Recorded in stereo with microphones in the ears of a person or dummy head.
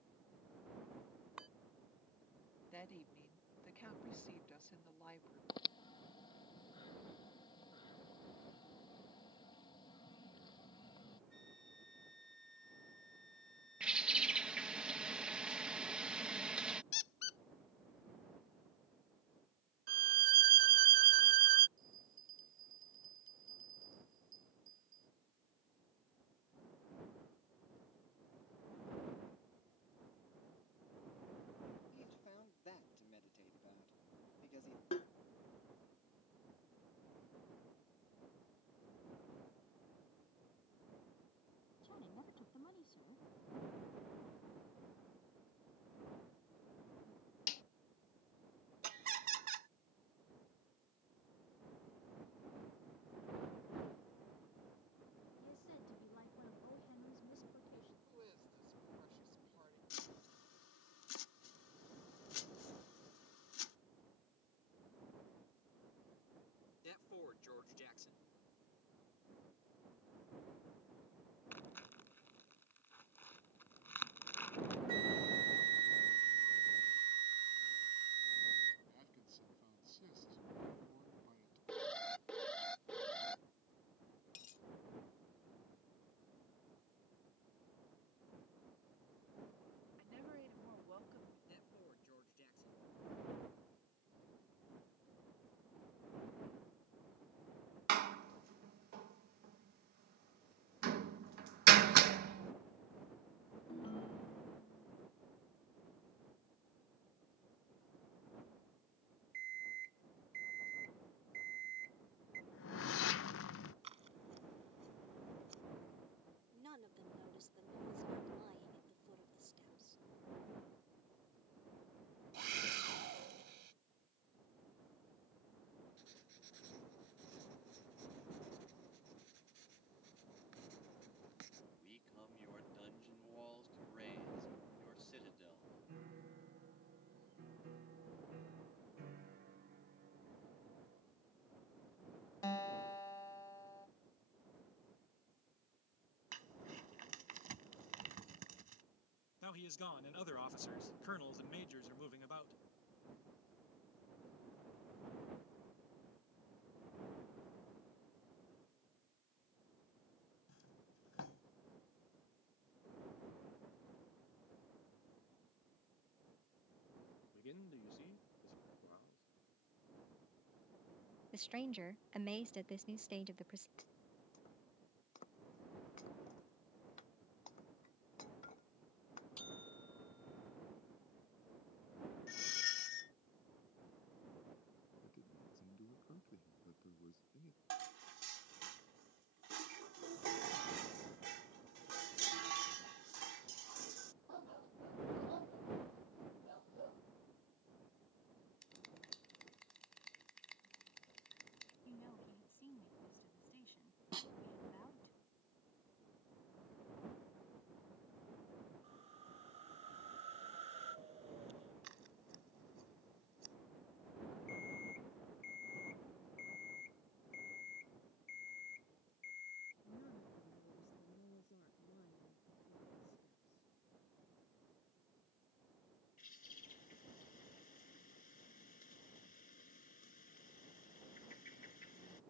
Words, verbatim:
That evening, the Count received us in the library. Step forward, George Jackson. Atkinson found cysts reported by a... I never ate a more welcome... Step forward, George Jackson. None of them noticed that there was one lying at the foot of the steps. We come your dungeon walls to raise, your citadel. Now he is gone, and other officers, colonels, and majors are moving about. Begin, do you see? The stranger, amazed at this new stage of the proceedings.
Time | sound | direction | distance
1.4 | a chime | 5° right (ahead or behind) | ?
2.7 | a woman speaking | 10° left (ahead or behind) | ?
5.5 | breathing | 25° left (ahead or behind) | ?
11.3 | a flute | 5° left (ahead or behind) | ?
13.8 | a bird | 5° right (ahead or behind) | ?
16.9 | a squeak | 60° left (ahead or behind) | ?
19.9 | a violin | 50° right (ahead or behind) | ?
21.8 | a bell | 20° right (ahead or behind) | ?
31.9 | a man speaking | 35° left (ahead or behind) | ?
34.9 | tapping | 35° left (ahead or behind) | ?
41.8 | a woman speaking | 25° left (ahead or behind) | ?
47.5 | a snare drum | 45° left (ahead or behind) | ?
48.8 | laughter | 45° right (ahead or behind) | ?
55.4 | a woman speaking | 75° left (ahead or behind) | ?
58.0 | a woman speaking | 30° right (ahead or behind) | ?
59.9 | chopping | 75° left (ahead or behind) | ?
66.8 | a man speaking | 85° left | ?
71.5 | tearing paper | 10° left (ahead or behind) | ?
74.9 | a flute | 25° right (ahead or behind) | ?
78.9 | a man speaking | 50° right (ahead or behind) | ?
81.7 | an alarm | 5° left (ahead or behind) | ?
84.3 | a dropped coin | 45° left (ahead or behind) | ?
90.0 | a woman speaking | 65° right (ahead or behind) | ?
91.5 | a man speaking | 45° left (ahead or behind) | ?
97.9 | a door slam | 50° right (ahead or behind) | ?
103.7 | a ringtone | 30° left (ahead or behind) | ?
109.3 | an alarm clock | 55° right (ahead or behind) | ?
112.5 | a whoosh | 65° left (ahead or behind) | ?
113.8 | scissors | 30° right (ahead or behind) | ?
116.5 | a woman speaking | 30° right (ahead or behind) | ?
122.3 | a scream | 55° right (ahead or behind) | ?
126.0 | writing | 70° right (ahead or behind) | ?
131.7 | a man speaking | 5° left (ahead or behind) | ?
135.9 | a piano | 45° right (ahead or behind) | ?
142.4 | a guitar | 20° left (ahead or behind) | ?
146.3 | crumpling | 40° right (ahead or behind) | ?
149.4 | a man speaking | 85° left | ?
160.5 | a doorbell | 75° left (ahead or behind) | ?
167.3 | a man speaking | 75° left (ahead or behind) | ?
171.3 | a woman speaking | 5° right (ahead or behind) | ?
173.8 | chopping | 40° left (ahead or behind) | ?
179.4 | a buzzer | 5° left (ahead or behind) | ?
182.3 | a squeak | 60° left (ahead or behind) | ?
185.0 | a man speaking | 50° left (ahead or behind) | ?
187.7 | dishes clattering | 65° right (ahead or behind) | ?
194.3 | a dog barking | 75° right (ahead or behind) | ?
198.6 | a finger snap | 5° left (ahead or behind) | ?
201.8 | a woman speaking | 10° left (ahead or behind) | ?
204.1 | a snare drum | 20° right (ahead or behind) | ?
208.8 | a whoosh | 30° right (ahead or behind) | ?
211.8 | scissors | 75° right (ahead or behind) | ?
214.5 | an alarm clock | 60° left (ahead or behind) | ?
219.8 | a woman speaking | 55° left (ahead or behind) | ?
226.2 | a bird | 45° left (ahead or behind) | ?